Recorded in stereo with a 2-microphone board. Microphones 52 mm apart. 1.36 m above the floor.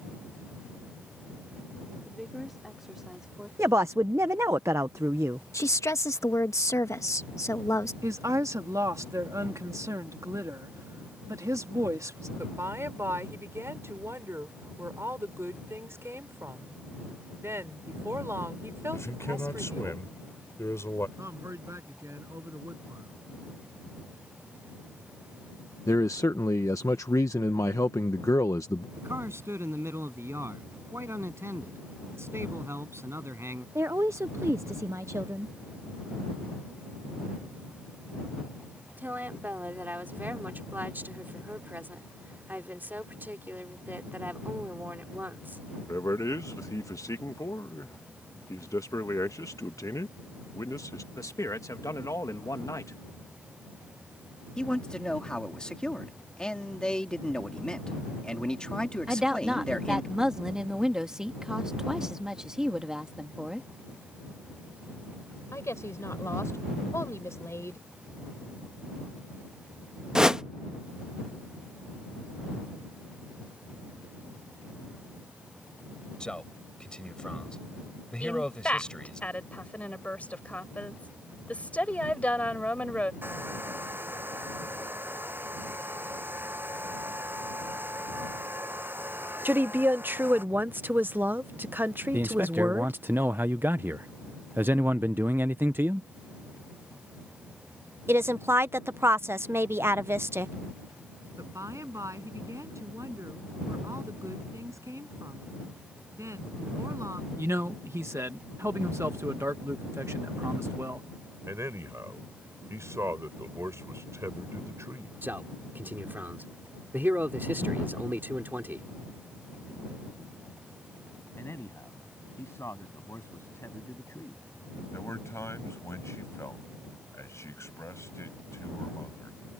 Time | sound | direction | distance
2.0 | a woman speaking | centre (ahead or behind) | ?
3.6 | a woman speaking | 55° right (ahead or behind) | ?
5.5 | a woman speaking | 70° left (ahead or behind) | ?
8.0 | a woman speaking | 75° right (ahead or behind) | ?
12.4 | a woman speaking | 50° right (ahead or behind) | ?
18.9 | a man speaking | 60° left (ahead or behind) | ?
21.2 | a man speaking | 60° right (ahead or behind) | ?
25.9 | a man speaking | 75° left (ahead or behind) | ?
29.0 | a man speaking | 50° right (ahead or behind) | ?
33.8 | a woman speaking | 60° right (ahead or behind) | ?
39.0 | a woman speaking | 35° right (ahead or behind) | ?
45.8 | a man speaking | 85° left | ?
51.1 | a man speaking | 80° left | ?
54.6 | a man speaking | 15° left (ahead or behind) | ?
59.1 | a woman speaking | 15° right (ahead or behind) | ?
65.5 | a woman speaking | 60° left (ahead or behind) | ?
70.2 | a whoosh | 15° right (ahead or behind) | ?
76.2 | a man speaking | 15° left (ahead or behind) | ?
78.2 | a woman speaking | 25° left (ahead or behind) | ?
83.2 | a hair dryer | 40° right (ahead or behind) | ?
89.5 | a woman speaking | 40° right (ahead or behind) | ?
92.1 | a man speaking | 40° right (ahead or behind) | ?
98.1 | a woman speaking | 50° right (ahead or behind) | ?
101.4 | a woman speaking | 65° right (ahead or behind) | ?
107.4 | a man speaking | 55° right (ahead or behind) | ?
111.5 | a man speaking | 60° right (ahead or behind) | ?
115.2 | a man speaking | 40° right (ahead or behind) | ?
121.4 | a man speaking | 50° left (ahead or behind) | ?
124.9 | a man speaking | 60° left (ahead or behind) | ?